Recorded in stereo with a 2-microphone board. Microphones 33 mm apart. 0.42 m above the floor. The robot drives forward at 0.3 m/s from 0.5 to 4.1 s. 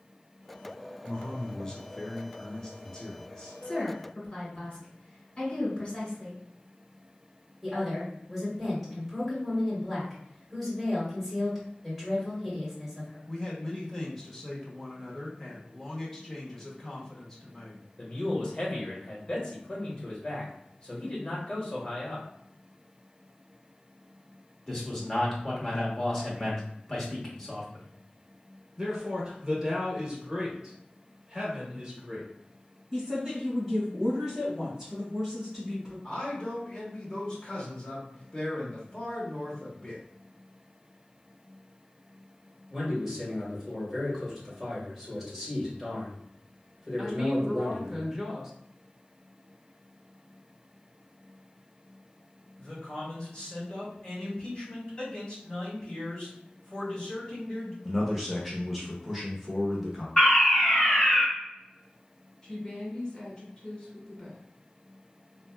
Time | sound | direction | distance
1.0 | a man speaking | 20° left (ahead or behind) | 0.9 m
3.6 | a woman speaking | 35° left (ahead or behind) | 1.9 m
7.6 | a woman speaking | centre (ahead or behind) | 1.9 m
13.3 | a man speaking | 10° left (ahead or behind) | 0.8 m
18.0 | a man speaking | 30° left (ahead or behind) | 1.4 m
24.7 | a man speaking | 15° left (ahead or behind) | 1.0 m
28.8 | a man speaking | 15° right (ahead or behind) | 0.8 m
32.9 | a woman speaking | 15° right (ahead or behind) | 1.9 m
36.0 | a man speaking | 25° left (ahead or behind) | 0.9 m
42.7 | a man speaking | 5° right (ahead or behind) | 1.9 m
47.0 | a woman speaking | 10° right (ahead or behind) | 0.9 m
52.6 | a man speaking | 30° left (ahead or behind) | 1.6 m
57.8 | a man speaking | 5° right (ahead or behind) | 0.8 m
60.2 | a fire alarm | 20° left (ahead or behind) | 1.7 m
62.4 | a woman speaking | 25° left (ahead or behind) | 1.5 m